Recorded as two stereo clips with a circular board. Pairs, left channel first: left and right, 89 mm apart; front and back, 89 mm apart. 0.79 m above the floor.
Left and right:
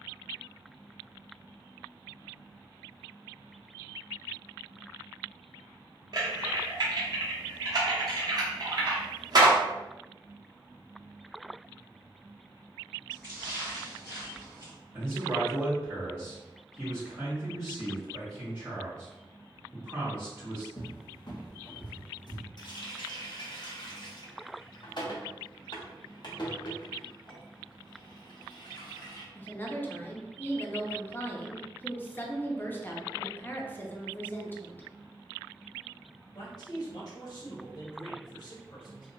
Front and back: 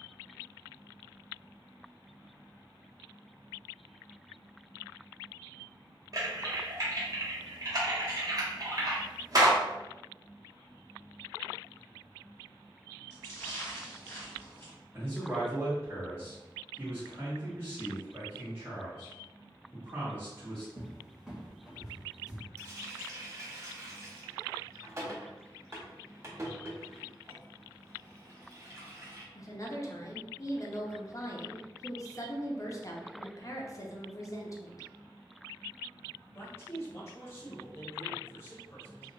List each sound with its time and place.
6.1 s typing on a keyboard: 135° right, 0.7 m
13.1 s a splash: 55° right, 1.5 m
14.9 s a man speaking: 140° right, 1.2 m
20.8 s a cupboard door: 100° left, 0.7 m
22.6 s a running tap: 120° left, 0.7 m
29.4 s a woman speaking: 30° left, 0.5 m
36.4 s a man speaking: 50° left, 0.7 m